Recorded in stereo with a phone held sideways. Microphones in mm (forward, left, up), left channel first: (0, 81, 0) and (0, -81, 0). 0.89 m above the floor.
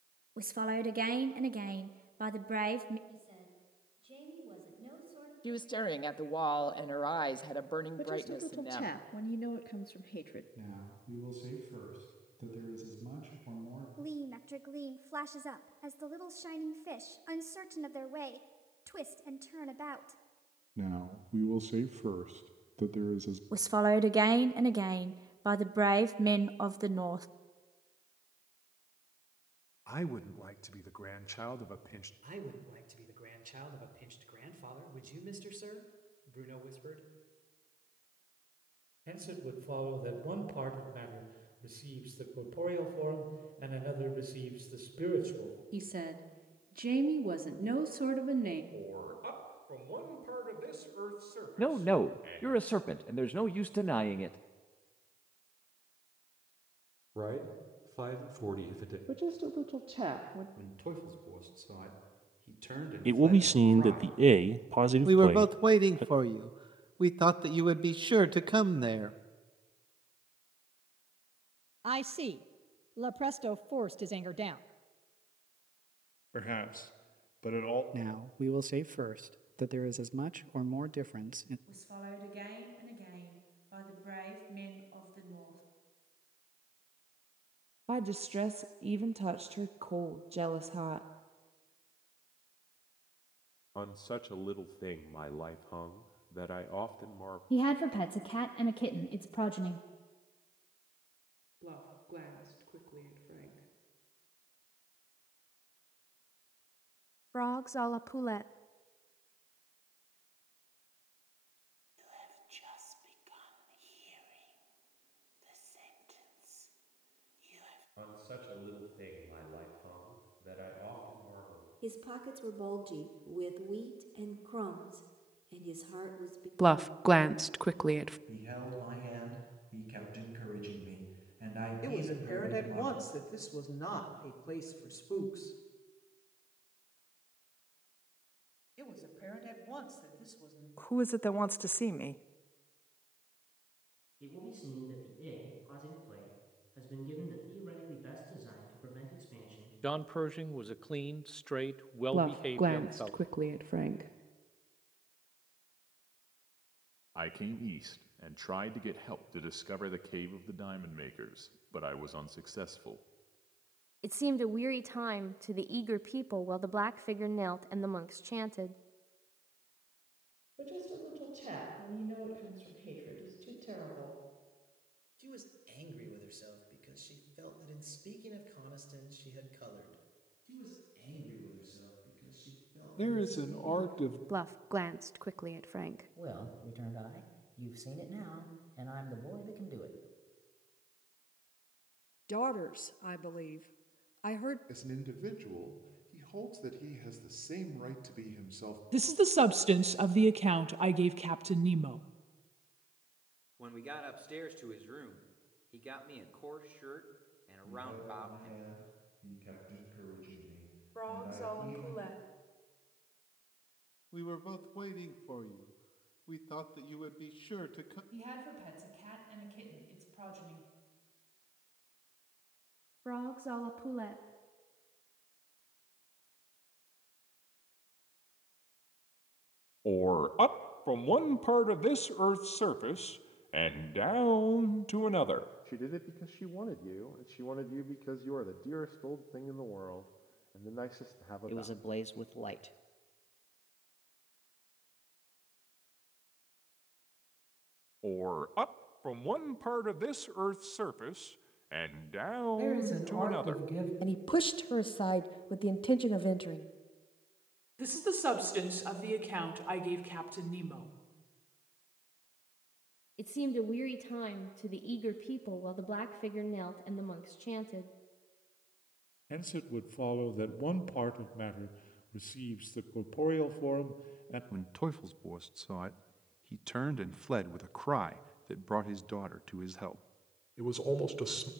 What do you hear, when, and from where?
0.4 s a woman speaking: 60° right (ahead or behind), 1.4 m
3.1 s a woman speaking: 35° right (ahead or behind), 5 m
5.4 s a woman speaking: 30° left (ahead or behind), 1.0 m
8.0 s a woman speaking: 70° left (ahead or behind), 1.2 m
10.6 s a man speaking: 50° right (ahead or behind), 4.5 m
14.0 s a woman speaking: 15° right (ahead or behind), 1.5 m
20.8 s a man speaking: 45° right (ahead or behind), 0.9 m
23.5 s a woman speaking: 25° right (ahead or behind), 0.9 m
29.9 s a man speaking: 20° left (ahead or behind), 1.0 m
32.2 s a man speaking: 55° right (ahead or behind), 3 m
39.1 s a man speaking: 60° right (ahead or behind), 4 m
45.7 s a woman speaking: 60° right (ahead or behind), 2 m
48.7 s a man speaking: 75° right (ahead or behind), 4 m
51.6 s a man speaking: 10° left (ahead or behind), 0.6 m
57.1 s a man speaking: 20° right (ahead or behind), 3 m
59.1 s a woman speaking: 35° right (ahead or behind), 1.5 m
60.6 s a man speaking: 60° right (ahead or behind), 3.5 m
63.0 s a man speaking: 45° right (ahead or behind), 0.6 m
65.0 s a man speaking: 30° right (ahead or behind), 0.7 m
71.8 s a woman speaking: 40° right (ahead or behind), 0.5 m
76.3 s a man speaking: 60° left (ahead or behind), 1.4 m
77.9 s a man speaking: 55° right (ahead or behind), 0.6 m
81.7 s a woman speaking: 85° right, 4.5 m
87.9 s a woman speaking: 40° right (ahead or behind), 0.8 m
93.8 s a man speaking: 25° left (ahead or behind), 0.7 m
97.5 s a woman speaking: 30° left (ahead or behind), 1.2 m
101.6 s a woman speaking: 80° right, 2.5 m
107.3 s a woman speaking: 15° left (ahead or behind), 0.6 m
112.0 s whispering: 40° right (ahead or behind), 0.6 m
118.0 s a man speaking: 80° right, 4 m
121.8 s a woman speaking: 35° right (ahead or behind), 2 m
126.6 s a woman speaking: centre (ahead or behind), 0.7 m
128.3 s a man speaking: 65° right (ahead or behind), 6.5 m
131.8 s a woman speaking: 20° left (ahead or behind), 3 m
138.8 s a woman speaking: centre (ahead or behind), 5.5 m
140.8 s a woman speaking: 15° left (ahead or behind), 0.6 m
144.2 s a man speaking: 5° right (ahead or behind), 10 m
149.8 s a man speaking: 5° left (ahead or behind), 0.7 m
152.1 s a woman speaking: 60° right (ahead or behind), 0.7 m
157.2 s a man speaking: 25° right (ahead or behind), 0.8 m
164.0 s a woman speaking: 15° right (ahead or behind), 0.5 m
170.6 s a woman speaking: 50° right (ahead or behind), 4.5 m
175.2 s a man speaking: 60° right (ahead or behind), 4 m
180.4 s a man speaking: 65° right (ahead or behind), 6.5 m
183.0 s a man speaking: 40° left (ahead or behind), 1.4 m
184.3 s a woman speaking: 15° right (ahead or behind), 0.7 m
186.2 s a man speaking: 20° right (ahead or behind), 3.5 m
192.3 s a woman speaking: 55° left (ahead or behind), 0.8 m
194.7 s a man speaking: 60° right (ahead or behind), 2.5 m
198.9 s a woman speaking: 40° right (ahead or behind), 0.8 m
203.6 s a man speaking: 10° right (ahead or behind), 2.5 m
207.6 s a man speaking: 80° right, 5.5 m
210.9 s a woman speaking: 15° left (ahead or behind), 4.5 m
214.1 s a man speaking: 30° left (ahead or behind), 1.2 m
218.1 s a woman speaking: 45° right (ahead or behind), 6.5 m
223.1 s a woman speaking: 10° right (ahead or behind), 1.7 m
229.8 s a man speaking: 40° left (ahead or behind), 0.9 m
235.7 s a man speaking: 25° left (ahead or behind), 0.9 m
241.5 s a man speaking: 45° left (ahead or behind), 0.6 m
248.0 s a man speaking: centre (ahead or behind), 0.5 m
252.6 s a man speaking: 15° right (ahead or behind), 4.5 m
254.0 s a woman speaking: 30° left (ahead or behind), 1.2 m
257.8 s a woman speaking: 10° right (ahead or behind), 3 m
263.2 s a woman speaking: 45° left (ahead or behind), 1.2 m
269.3 s a man speaking: 55° left (ahead or behind), 1.2 m
274.5 s a man speaking: 5° right (ahead or behind), 0.5 m
280.6 s a man speaking: 5° right (ahead or behind), 2.5 m